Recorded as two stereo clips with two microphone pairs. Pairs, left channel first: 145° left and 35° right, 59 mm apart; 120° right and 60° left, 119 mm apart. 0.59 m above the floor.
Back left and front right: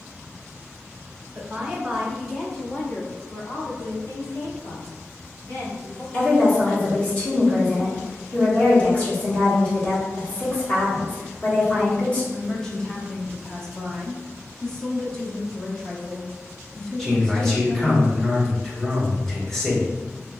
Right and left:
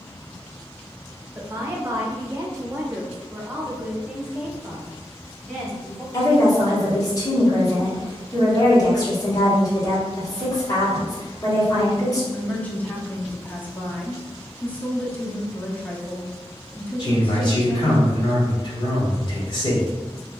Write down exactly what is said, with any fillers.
But by and by, he began to wonder where all the good things came from. Then, every vessel has at least two Negroes in it, who are very dexterous in diving to a depth of six fathoms, where they find good... A merchant happening to pass by, he sold it to him for a trifle. She invites you to come with an army to Rome and take the city.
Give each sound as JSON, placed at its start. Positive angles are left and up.
{"t": 1.4, "sound": "a woman speaking", "azimuth_deg": 20, "distance_m": 0.8}
{"t": 6.1, "sound": "a woman speaking", "azimuth_deg": -165, "distance_m": 1.7}
{"t": 12.3, "sound": "a woman speaking", "azimuth_deg": -165, "distance_m": 0.7}
{"t": 17.0, "sound": "a man speaking", "azimuth_deg": -135, "distance_m": 1.3}